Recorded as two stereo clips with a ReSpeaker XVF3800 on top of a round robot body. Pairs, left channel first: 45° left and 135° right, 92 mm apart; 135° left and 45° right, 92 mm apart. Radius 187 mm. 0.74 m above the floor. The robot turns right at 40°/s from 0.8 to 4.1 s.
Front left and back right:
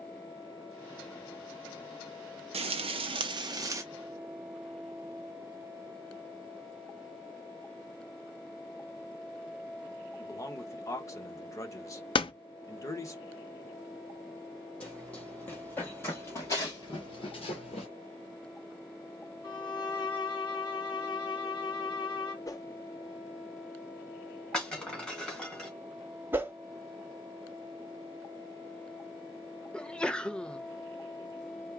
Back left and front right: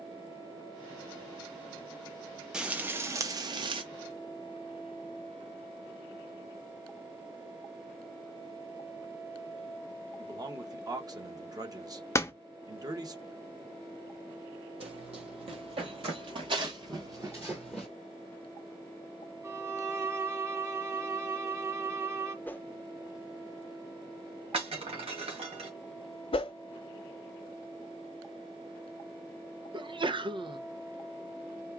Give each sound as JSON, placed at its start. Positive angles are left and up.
{"t": 2.5, "sound": "frying", "azimuth_deg": -130, "distance_m": 0.6}
{"t": 10.2, "sound": "a man speaking", "azimuth_deg": -5, "distance_m": 1.6}
{"t": 12.2, "sound": "a door slam", "azimuth_deg": 75, "distance_m": 0.7}
{"t": 14.8, "sound": "running footsteps", "azimuth_deg": -35, "distance_m": 2.0}
{"t": 19.4, "sound": "a violin", "azimuth_deg": 10, "distance_m": 2.0}
{"t": 22.4, "sound": "a whoosh", "azimuth_deg": 75, "distance_m": 1.1}
{"t": 24.5, "sound": "breaking glass", "azimuth_deg": -35, "distance_m": 2.5}
{"t": 26.3, "sound": "a whoosh", "azimuth_deg": 155, "distance_m": 0.7}
{"t": 29.7, "sound": "a sneeze", "azimuth_deg": -35, "distance_m": 0.9}